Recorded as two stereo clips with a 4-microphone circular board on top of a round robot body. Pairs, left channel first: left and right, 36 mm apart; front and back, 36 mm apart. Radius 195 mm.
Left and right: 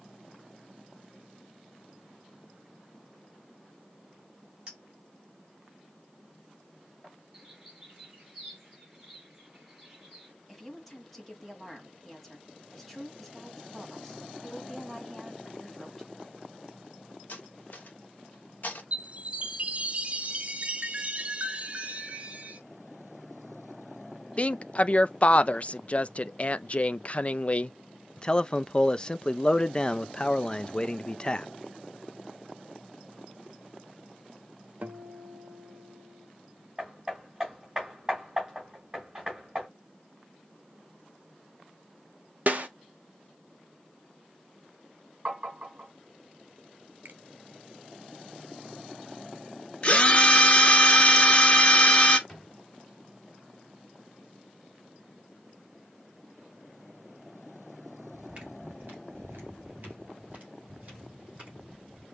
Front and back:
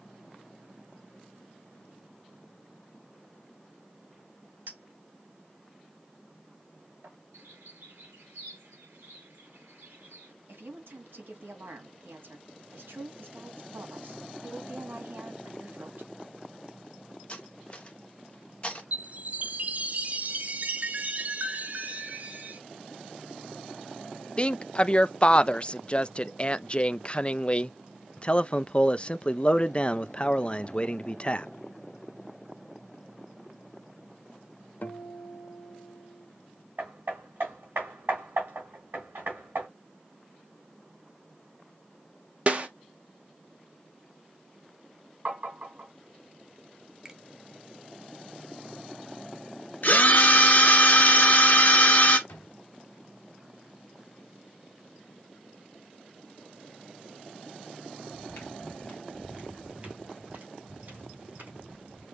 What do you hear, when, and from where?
4.7 s a clink: 155° right, 4 m
7.3 s a bird: 165° right, 3 m
10.5 s a woman speaking: straight behind, 1.8 m
17.3 s cutlery clinking: 55° left, 0.5 m
18.9 s a chime: 140° right, 0.6 m
24.4 s a woman speaking: 50° left, 0.5 m
28.2 s a man speaking: 40° left, 0.6 m
34.8 s a guitar: 40° right, 0.8 m
36.8 s hammering: 160° right, 3 m
42.5 s a snare drum: 130° right, 0.8 m
45.2 s tapping: 140° right, 2.5 m
47.0 s a finger snap: 110° right, 1.0 m
49.8 s a drill: 35° left, 1.3 m
52.3 s a drawer: 20° left, 1.5 m
58.1 s footsteps: 15° right, 1.5 m; by 62.0 s 145° right, 4.5 m